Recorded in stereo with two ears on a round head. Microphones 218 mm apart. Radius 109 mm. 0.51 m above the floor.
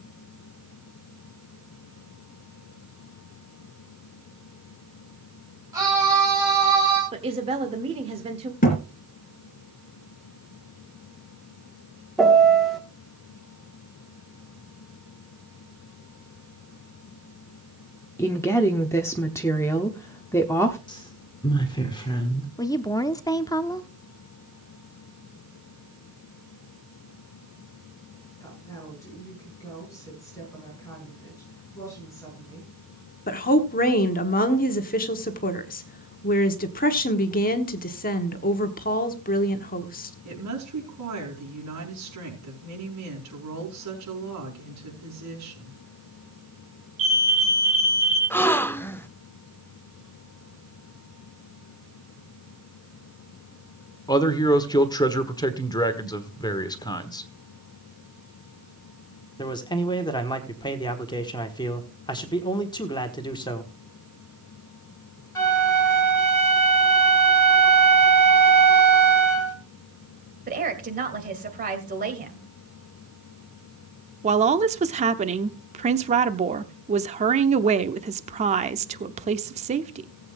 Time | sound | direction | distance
5.7 | a scream | 15° right (ahead or behind) | 4.5 m
7.1 | a woman speaking | 25° right (ahead or behind) | 1.3 m
8.6 | a thud | 35° left (ahead or behind) | 3 m
12.2 | a piano | centre (ahead or behind) | 1.4 m
18.2 | a woman speaking | 10° left (ahead or behind) | 0.8 m
20.9 | a woman speaking | 20° left (ahead or behind) | 1.7 m
22.6 | a woman speaking | 15° left (ahead or behind) | 0.6 m
28.4 | a woman speaking | 15° left (ahead or behind) | 8.5 m
33.3 | a woman speaking | 35° left (ahead or behind) | 1.3 m
40.2 | a woman speaking | 80° right | 5.5 m
47.0 | a fire alarm | 60° right (ahead or behind) | 4.5 m
48.3 | a gasp | 10° left (ahead or behind) | 0.6 m
54.1 | a man speaking | 15° left (ahead or behind) | 1.3 m
59.4 | a man speaking | 20° left (ahead or behind) | 1.4 m
65.3 | a flute | 10° left (ahead or behind) | 2.5 m
70.5 | a woman speaking | 35° right (ahead or behind) | 2.5 m
74.2 | a woman speaking | 30° right (ahead or behind) | 0.9 m